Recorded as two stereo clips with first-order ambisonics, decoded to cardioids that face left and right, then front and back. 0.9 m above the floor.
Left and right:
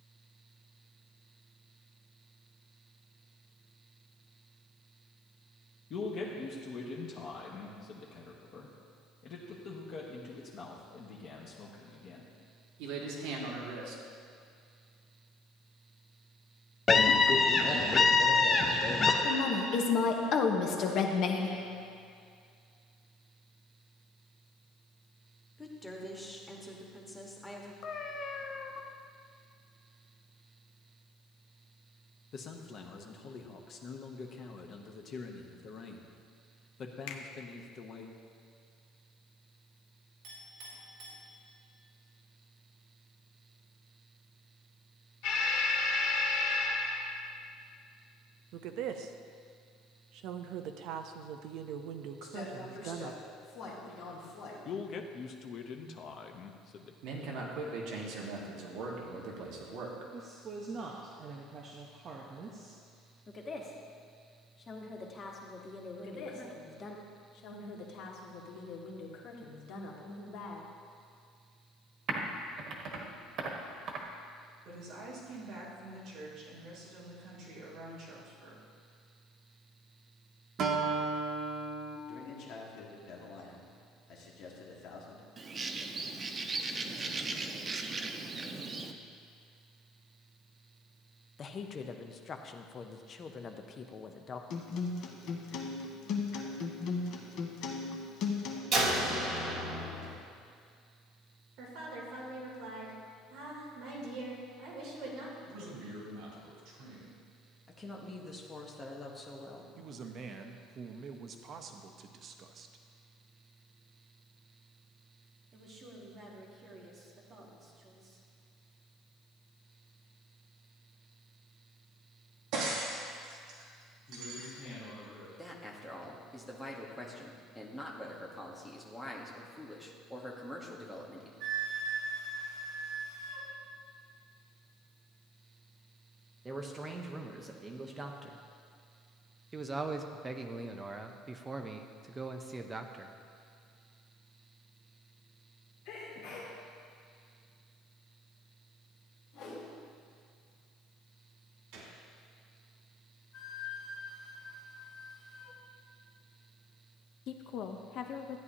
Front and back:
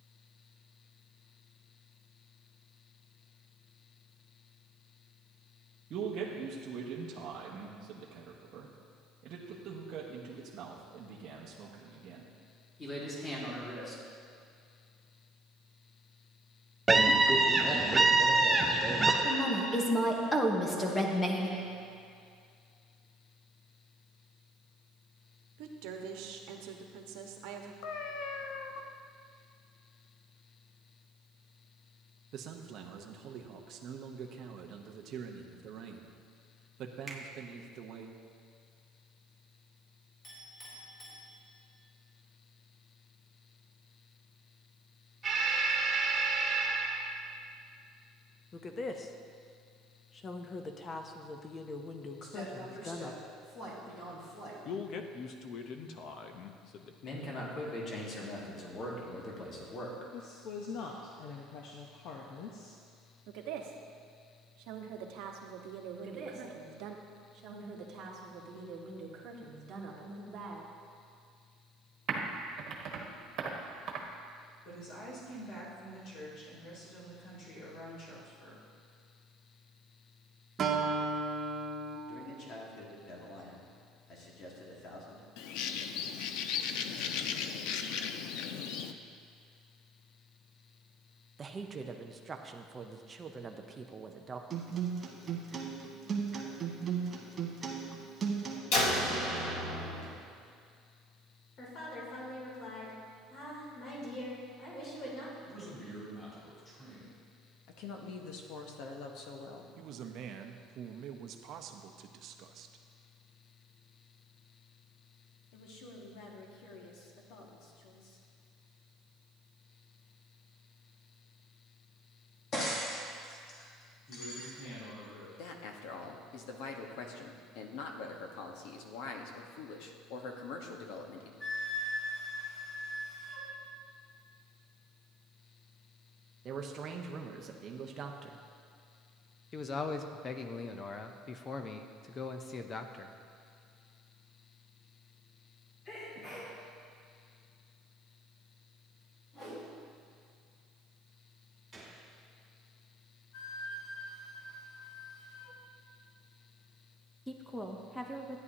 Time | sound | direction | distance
5.9 | a man speaking | 135° left | 1.1 m
12.8 | a man speaking | 70° right | 1.9 m
16.9 | a scream | 115° left | 0.6 m
19.2 | a woman speaking | 75° left | 1.0 m
25.6 | a woman speaking | 175° left | 1.2 m
27.8 | a cat meowing | 30° left | 0.7 m
32.3 | a man speaking | 140° left | 0.8 m
37.1 | a finger snap | 95° left | 0.9 m
40.2 | a clink | 60° right | 3.5 m
45.2 | an alarm | 95° left | 1.7 m
48.5 | a woman speaking | 65° right | 0.6 m
52.2 | a woman speaking | 45° left | 3 m
54.6 | a man speaking | 40° left | 0.7 m
57.0 | a man speaking | 55° right | 1.6 m
60.1 | a woman speaking | 30° right | 0.7 m
63.3 | a woman speaking | 160° left | 1.2 m
66.0 | a woman speaking | 125° left | 1.6 m
72.1 | typing on a keyboard | 135° right | 1.2 m
74.7 | a woman speaking | 35° right | 4 m
80.6 | a guitar | 125° right | 1.1 m
82.1 | a man speaking | 50° left | 1.6 m
85.4 | a bird | 20° right | 0.5 m
91.4 | a woman speaking | 125° left | 0.6 m
94.5 | a guitar | 110° left | 1.2 m
98.7 | a door slam | 25° right | 3.5 m
101.6 | a woman speaking | 50° right | 3 m
105.4 | a man speaking | 70° right | 3.5 m
107.7 | a woman speaking | 15° left | 1.1 m
109.8 | a man speaking | 140° right | 0.7 m
115.5 | a woman speaking | 20° right | 1.7 m
122.5 | breaking glass | 55° right | 3 m
124.1 | a man speaking | 30° left | 3.5 m
125.4 | a man speaking | 5° left | 1.1 m
131.4 | a flute | 55° right | 3 m
136.4 | a man speaking | 155° right | 0.7 m
139.5 | a man speaking | 30° right | 0.5 m
145.8 | a sneeze | 65° left | 2 m
149.3 | a whoosh | 60° left | 4 m
151.7 | a gunshot | 100° right | 2.0 m
153.3 | a flute | 30° left | 1.4 m
157.3 | a woman speaking | 85° left | 0.6 m